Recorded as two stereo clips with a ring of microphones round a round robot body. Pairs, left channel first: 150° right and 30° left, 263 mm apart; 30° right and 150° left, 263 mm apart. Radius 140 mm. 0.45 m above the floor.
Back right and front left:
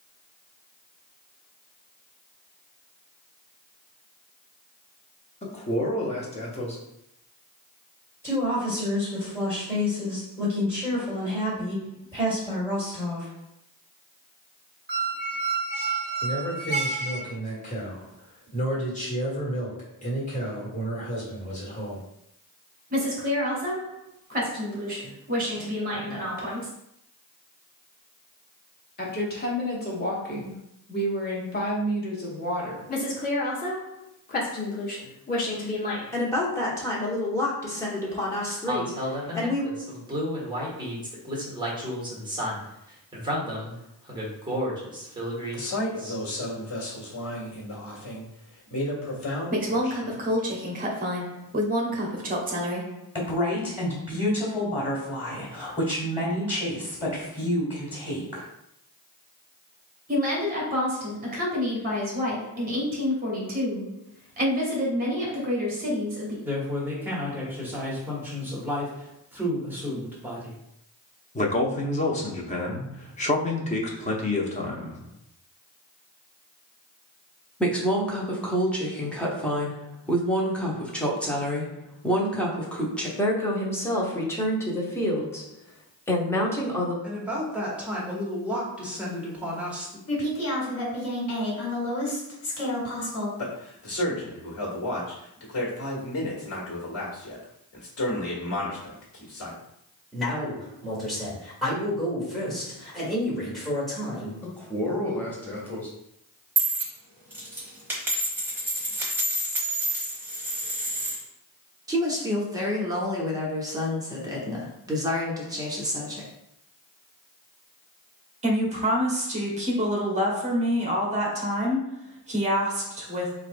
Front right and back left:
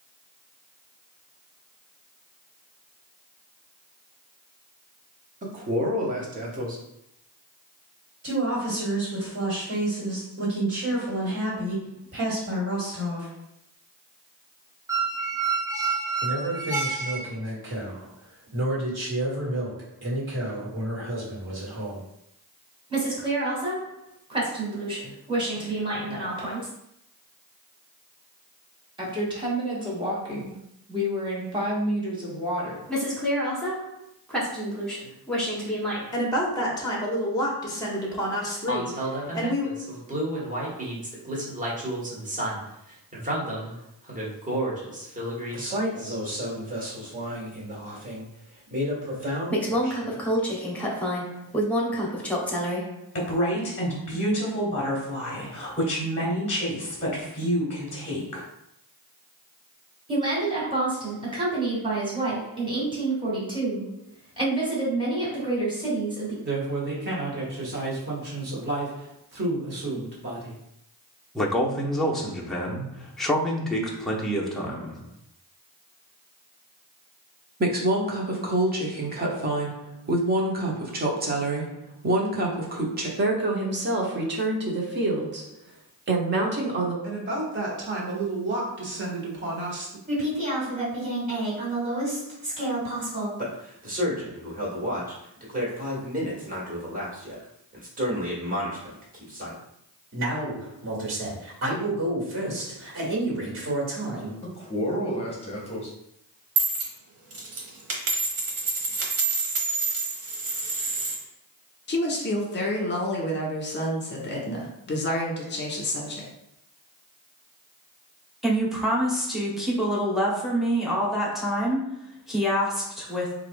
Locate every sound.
5.4 s a man speaking: 170° left, 0.9 m
8.2 s a woman speaking: 130° left, 2 m
14.9 s a squeak: 75° left, 0.9 m
16.2 s a man speaking: 160° left, 1.8 m
22.9 s a woman speaking: 80° left, 2.0 m
29.0 s a woman speaking: 150° right, 1.5 m
32.9 s a woman speaking: 115° right, 1.3 m
36.1 s a woman speaking: 85° right, 0.9 m
38.7 s a man speaking: 100° left, 1.4 m
45.5 s a man speaking: 160° right, 1.8 m
49.5 s a woman speaking: 50° left, 1.0 m
53.1 s a woman speaking: 90° right, 1.5 m
60.1 s a woman speaking: 80° left, 2.0 m
66.4 s a man speaking: 110° left, 1.5 m
71.3 s a man speaking: 120° right, 0.8 m
77.6 s a woman speaking: 125° left, 1.0 m
83.2 s a woman speaking: 135° left, 1.0 m
87.0 s a woman speaking: 115° left, 1.4 m
90.1 s a woman speaking: 155° right, 2 m
93.4 s a man speaking: 160° right, 1.7 m
100.1 s a man speaking: 120° left, 2 m
104.4 s a man speaking: 75° right, 1.2 m
106.6 s a dropped coin: 110° left, 1.1 m
111.9 s a woman speaking: 40° right, 1.0 m
118.4 s a woman speaking: 65° left, 1.0 m